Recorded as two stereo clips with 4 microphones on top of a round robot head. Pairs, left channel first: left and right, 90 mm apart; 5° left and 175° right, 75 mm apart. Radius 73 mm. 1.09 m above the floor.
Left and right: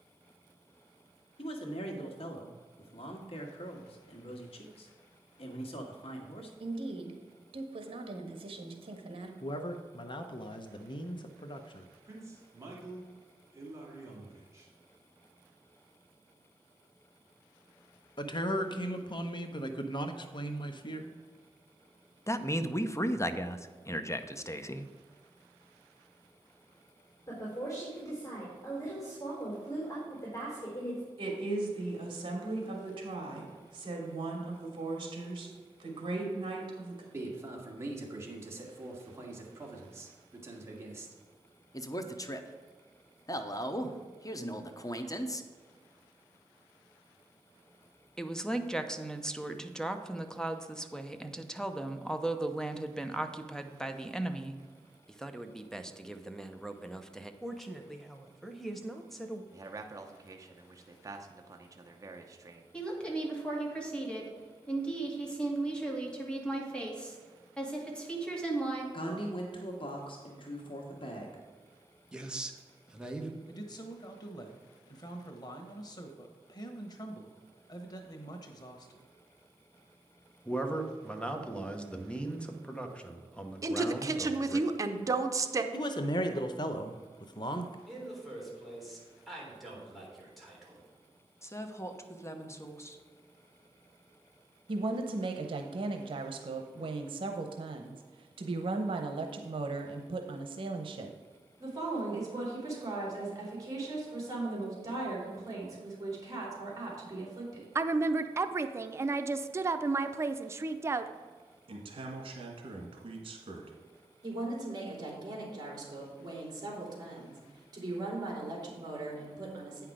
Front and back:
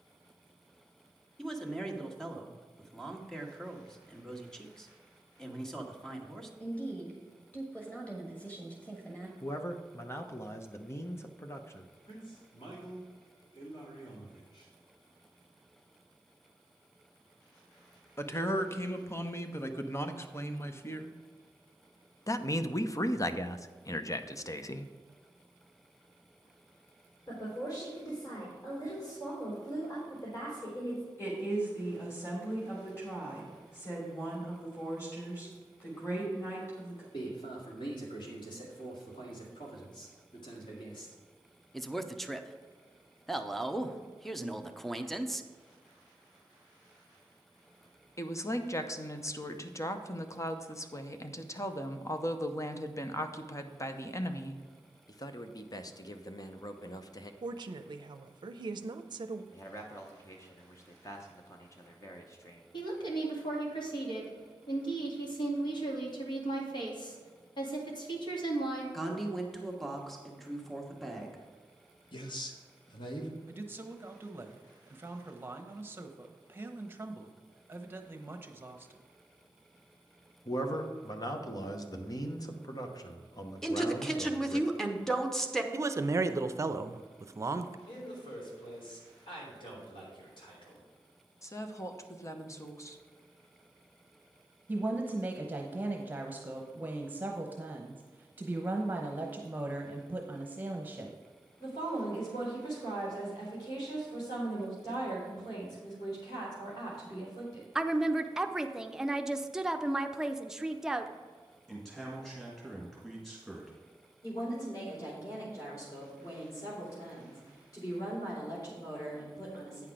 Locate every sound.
1.4 s a man speaking: 85° left, 1.5 m
6.6 s a woman speaking: 75° right, 1.4 m
9.4 s a man speaking: 60° left, 0.6 m
12.1 s a man speaking: 35° right, 2 m
18.2 s a man speaking: 60° left, 0.9 m
22.3 s a man speaking: 40° left, 0.6 m
27.3 s a woman speaking: 40° left, 3.5 m
31.2 s a woman speaking: 60° right, 3 m
37.1 s a man speaking: 30° right, 2 m
41.7 s a man speaking: 90° left, 0.8 m
48.2 s a woman speaking: 10° left, 0.8 m
55.1 s a man speaking: 10° left, 0.8 m
57.4 s a woman speaking: 175° left, 0.5 m
59.5 s a man speaking: 45° right, 0.8 m
62.7 s a woman speaking: 10° left, 2.5 m
68.9 s a woman speaking: 90° left, 1.4 m
72.1 s a man speaking: 10° right, 1.2 m
73.5 s a man speaking: 125° left, 1.2 m
80.5 s a man speaking: 15° left, 1.1 m
83.6 s a woman speaking: 80° right, 0.8 m
85.7 s a man speaking: 135° left, 0.7 m
87.9 s a man speaking: straight ahead, 3.5 m
91.4 s a woman speaking: 40° left, 1.0 m
94.7 s a woman speaking: 110° right, 0.7 m
101.6 s a woman speaking: 40° right, 3.5 m
107.8 s a woman speaking: 100° right, 0.5 m
111.7 s a man speaking: 85° right, 1.8 m
114.2 s a woman speaking: 50° right, 3 m